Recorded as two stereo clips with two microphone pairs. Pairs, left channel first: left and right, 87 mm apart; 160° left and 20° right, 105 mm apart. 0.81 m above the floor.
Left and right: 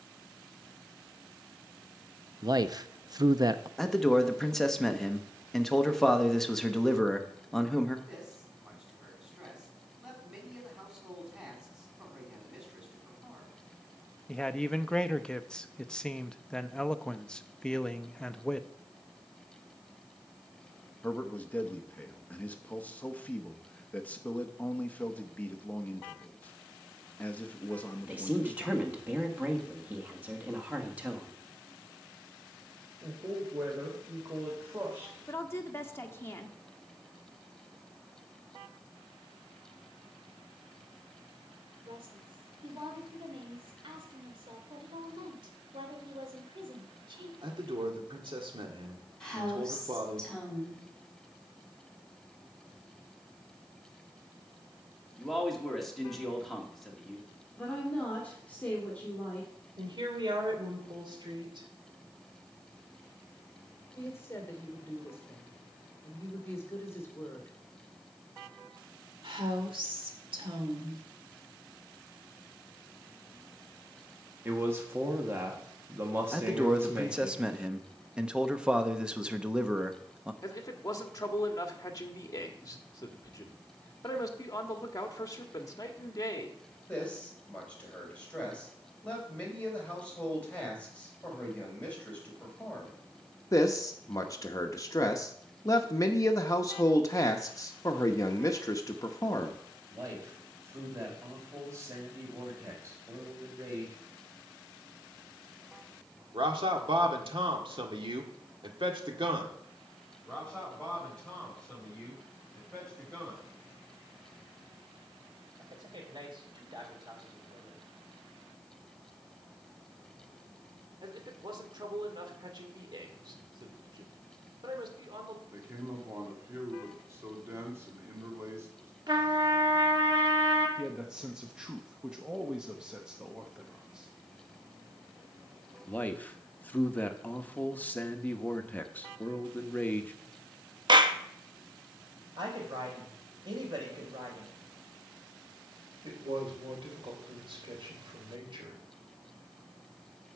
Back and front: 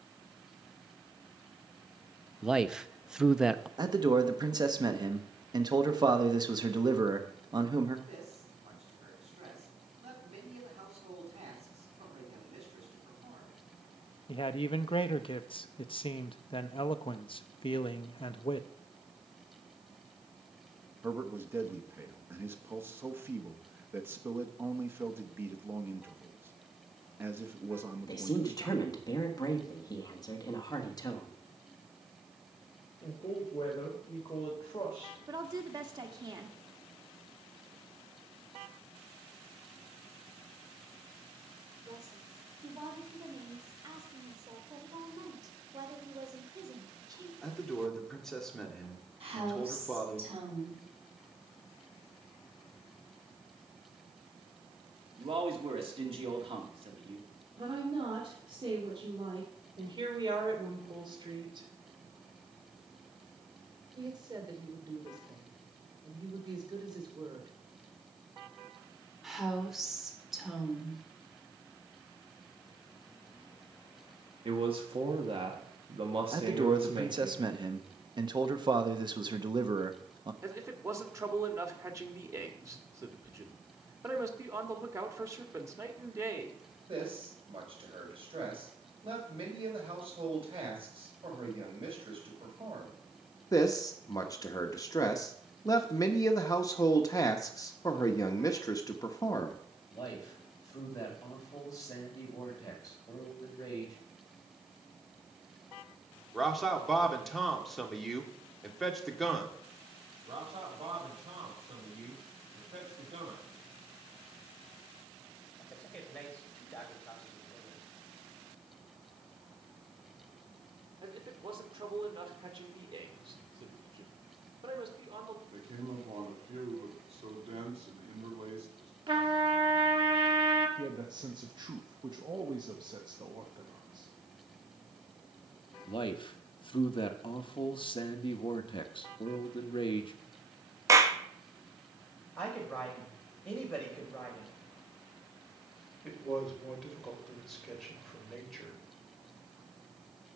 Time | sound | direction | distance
2.4 | a man speaking | 100° right | 0.5 m
3.8 | a man speaking | 10° left | 0.9 m
8.1 | a man speaking | 5° right | 5.5 m
14.3 | a man speaking | 165° left | 0.5 m
21.0 | a man speaking | 35° left | 0.9 m
28.0 | a woman speaking | 155° right | 1.4 m
33.0 | a woman speaking | 150° right | 2.5 m
35.3 | a woman speaking | 30° left | 1.4 m
41.9 | a woman speaking | 70° right | 2.5 m
47.4 | a man speaking | 110° right | 1.6 m
49.2 | a woman speaking | 10° left | 5 m
55.2 | a man speaking | 5° left | 2 m
57.6 | a woman speaking | 20° left | 2.5 m
59.8 | a woman speaking | 60° right | 2.5 m
64.0 | a woman speaking | 30° left | 2.5 m
69.2 | a woman speaking | 105° right | 2 m
74.5 | a man speaking | 30° right | 1.5 m
76.3 | a man speaking | 15° right | 0.9 m
80.4 | a man speaking | 40° left | 1.5 m
86.9 | a man speaking | 15° left | 4.5 m
93.5 | a man speaking | 120° left | 0.8 m
99.9 | a man speaking | 145° right | 4 m
106.3 | a man speaking | 110° right | 1.7 m
110.2 | a man speaking | 10° left | 4 m
115.6 | a man speaking | 120° right | 4.5 m
121.0 | a man speaking | 55° right | 2.0 m
125.5 | a man speaking | 30° right | 2.5 m
129.1 | a trumpet | 55° right | 1.7 m
130.8 | a man speaking | 10° right | 1.0 m
135.9 | a man speaking | 155° left | 0.9 m
140.9 | a clap | 75° right | 0.7 m
142.4 | a man speaking | 120° right | 4.5 m
146.0 | a man speaking | 110° right | 3.5 m